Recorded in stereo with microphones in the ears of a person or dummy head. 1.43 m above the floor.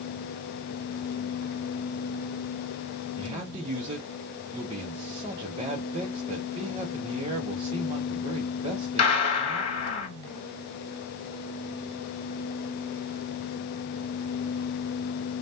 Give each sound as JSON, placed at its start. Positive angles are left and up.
{"t": 3.2, "sound": "a man speaking", "side_deg": -25, "distance_m": 0.6}
{"t": 9.0, "sound": "a gunshot", "side_deg": 30, "distance_m": 1.2}